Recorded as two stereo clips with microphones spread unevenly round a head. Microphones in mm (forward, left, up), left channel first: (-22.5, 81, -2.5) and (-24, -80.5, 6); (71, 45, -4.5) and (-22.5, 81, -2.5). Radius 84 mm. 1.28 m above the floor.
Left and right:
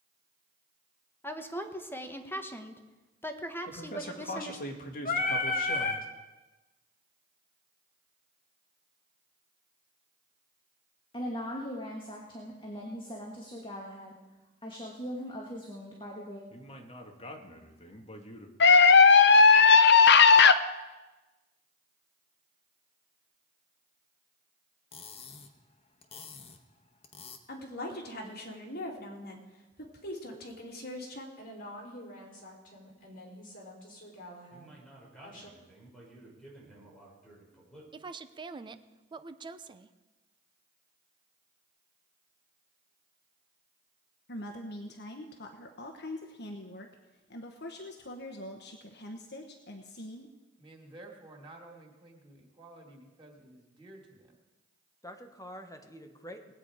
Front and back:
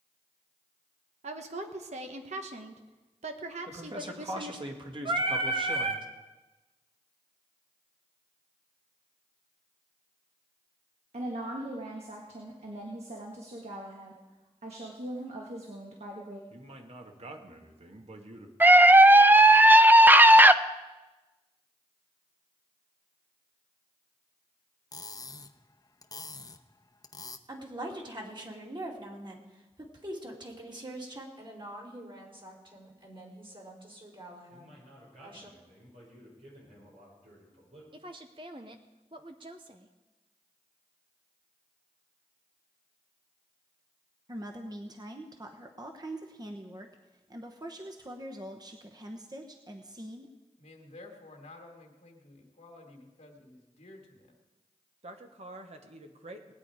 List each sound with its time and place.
1.2 s a woman speaking: 165° left, 1.3 m
3.7 s a man speaking: 120° left, 2 m
5.0 s singing: 125° left, 1.4 m
11.1 s a woman speaking: 150° left, 1.6 m
16.5 s a man speaking: 145° left, 1.7 m
18.6 s a scream: 85° left, 0.8 m
24.9 s cutlery clinking: 30° left, 0.8 m
27.5 s a woman speaking: 115° left, 3 m
31.4 s a woman speaking: 125° left, 4.5 m
34.5 s a man speaking: 175° left, 6 m
37.9 s a woman speaking: 150° right, 0.7 m
44.3 s a woman speaking: 110° left, 1.1 m
50.6 s a man speaking: 25° right, 2 m
55.0 s a woman speaking: 155° left, 1.3 m